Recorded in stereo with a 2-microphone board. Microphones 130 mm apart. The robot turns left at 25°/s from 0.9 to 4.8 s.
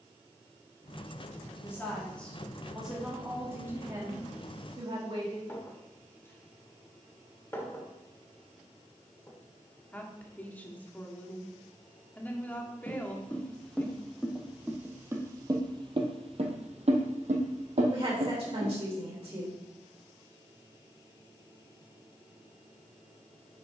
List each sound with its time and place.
1.6 s a woman speaking: 25° left, 1.7 m; by 5.4 s 55° right, 1.7 m
5.5 s a clink: 20° left (ahead or behind), 1.2 m
9.9 s a woman speaking: 10° left (ahead or behind), 1.2 m
12.9 s footsteps: 15° left (ahead or behind), 1.9 m; by 18.7 s 65° right (ahead or behind), 2 m
17.9 s a woman speaking: 50° right (ahead or behind), 3 m